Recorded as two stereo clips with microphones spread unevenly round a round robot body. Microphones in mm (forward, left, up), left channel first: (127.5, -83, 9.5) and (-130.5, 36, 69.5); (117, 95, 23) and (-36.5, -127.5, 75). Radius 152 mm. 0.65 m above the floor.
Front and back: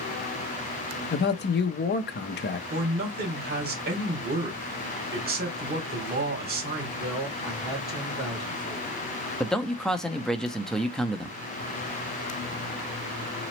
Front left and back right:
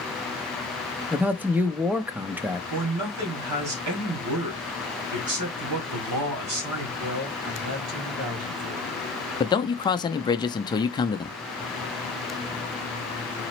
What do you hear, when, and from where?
1.1 s a man speaking: 30° right, 0.6 m
2.7 s a man speaking: 145° right, 2.5 m
7.0 s a woman speaking: 125° right, 2.5 m
9.4 s a man speaking: 35° left, 0.5 m